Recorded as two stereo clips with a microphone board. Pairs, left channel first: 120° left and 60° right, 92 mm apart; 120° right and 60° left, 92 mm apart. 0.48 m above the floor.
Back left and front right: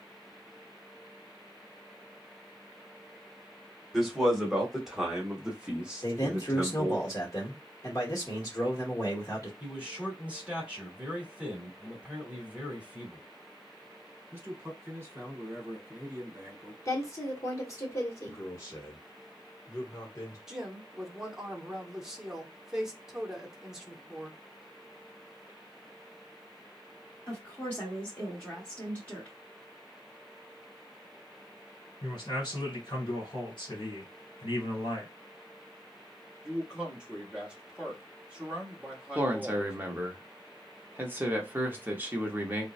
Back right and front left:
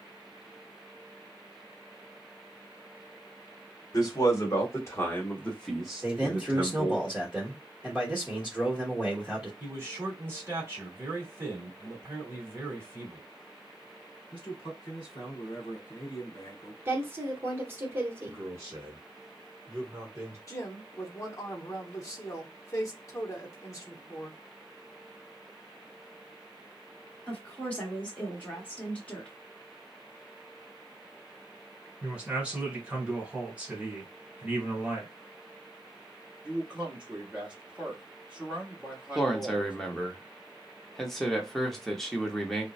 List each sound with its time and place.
3.9 s a man speaking: 150° right, 1.4 m; by 7.0 s 5° left, 1.3 m
6.0 s a man speaking: 130° left, 1.1 m
9.6 s a man speaking: 10° left, 1.2 m
14.3 s a man speaking: 125° right, 1.0 m
16.9 s a woman speaking: 100° left, 1.0 m
18.3 s a man speaking: 95° left, 1.0 m
20.5 s a woman speaking: 135° right, 0.8 m
27.3 s a woman speaking: straight behind, 1.0 m
32.0 s a man speaking: 135° left, 1.7 m
36.4 s a man speaking: straight ahead, 1.0 m
39.1 s a man speaking: 35° right, 0.7 m